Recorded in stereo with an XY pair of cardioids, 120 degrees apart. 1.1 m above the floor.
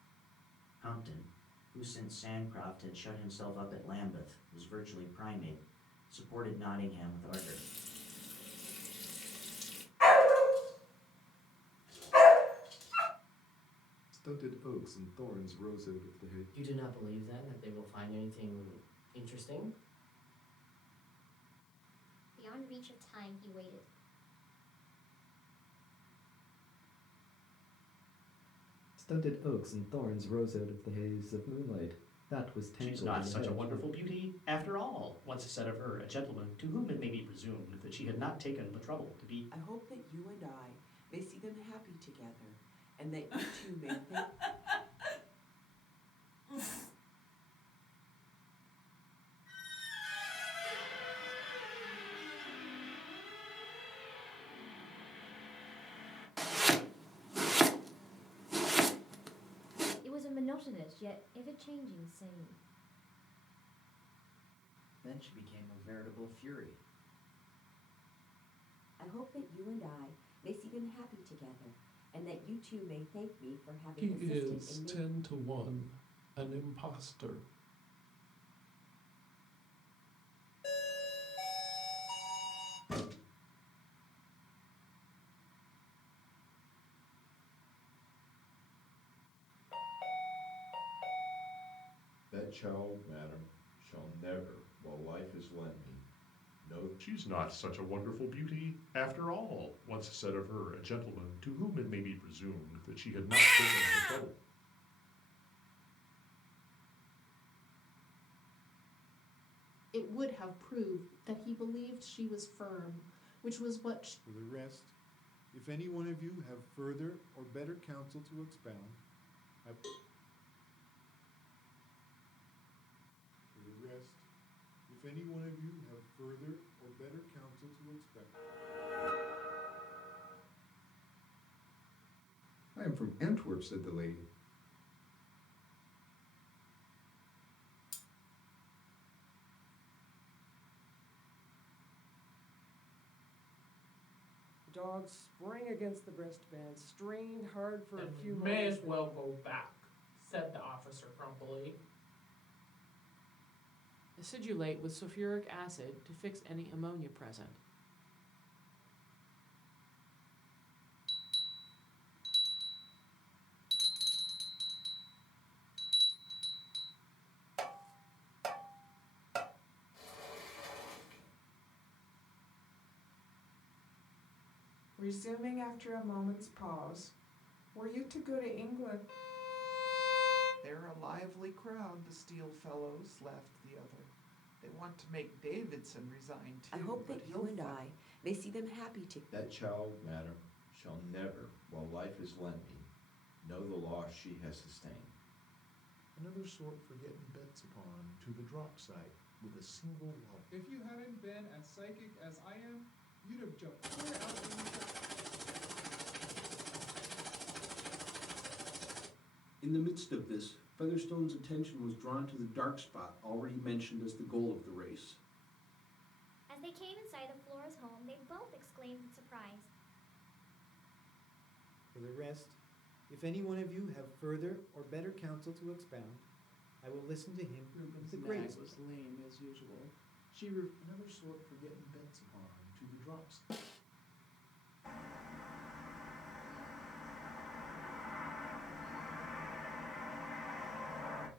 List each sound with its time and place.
0.8 s a man speaking: 50° left, 1.3 m
7.3 s frying: 35° left, 1.1 m
10.0 s a dog barking: 65° left, 1.8 m
14.1 s a man speaking: 40° left, 1.2 m
16.5 s a man speaking: 70° left, 1.8 m
22.4 s a woman speaking: 45° left, 1.3 m
29.0 s a man speaking: 55° left, 0.5 m
32.8 s a man speaking: 55° left, 1.5 m
39.5 s a woman speaking: 5° left, 1.0 m
43.3 s a giggle: 50° left, 1.6 m
49.5 s a squeak: 70° left, 1.1 m
56.4 s chopping: 10° right, 0.6 m
60.0 s a woman speaking: 15° left, 0.5 m
65.0 s a man speaking: 50° left, 1.1 m
69.0 s a woman speaking: 25° left, 0.7 m
74.0 s a woman speaking: 50° right, 0.7 m
80.6 s a doorbell: 70° left, 1.8 m
82.9 s a crack: 15° left, 1.1 m
89.7 s a chime: 50° left, 0.9 m
92.3 s a man speaking: 60° left, 1.4 m
97.0 s a man speaking: 65° left, 0.7 m
103.3 s a baby crying: 5° left, 0.6 m
109.9 s a woman speaking: 30° left, 0.8 m
114.3 s a man speaking: straight ahead, 0.5 m
119.8 s a cowbell: 30° left, 0.7 m
123.5 s a man speaking: 35° left, 1.2 m
128.3 s a whoosh: 70° left, 1.8 m
132.8 s a man speaking: 35° left, 0.9 m
137.9 s cutlery clinking: 60° left, 0.9 m
144.7 s a woman speaking: 15° right, 0.5 m
148.0 s a woman speaking: 65° left, 1.7 m
154.2 s a woman speaking: 25° right, 0.6 m
161.1 s a bell: 5° left, 1.4 m
167.6 s tapping: 40° right, 0.7 m
169.9 s a sliding door: 65° left, 1.7 m
175.0 s a woman speaking: 60° left, 1.3 m
179.1 s a violin: 60° left, 0.9 m
180.6 s a woman speaking: 40° right, 0.8 m
186.7 s a woman speaking: 20° right, 0.5 m
189.3 s a man speaking: 60° left, 1.0 m
196.2 s a man speaking: 15° right, 0.7 m
200.5 s a woman speaking: 30° left, 1.1 m
203.8 s typing on a keyboard: 10° right, 1.1 m
209.6 s a man speaking: 25° left, 0.9 m
216.5 s a woman speaking: 20° right, 0.7 m
221.9 s a man speaking: 15° right, 0.7 m
227.7 s a woman speaking: 60° left, 0.7 m
230.8 s a man speaking: 70° left, 1.2 m
233.5 s a snare drum: 20° left, 0.5 m
234.8 s a bird: 30° left, 0.9 m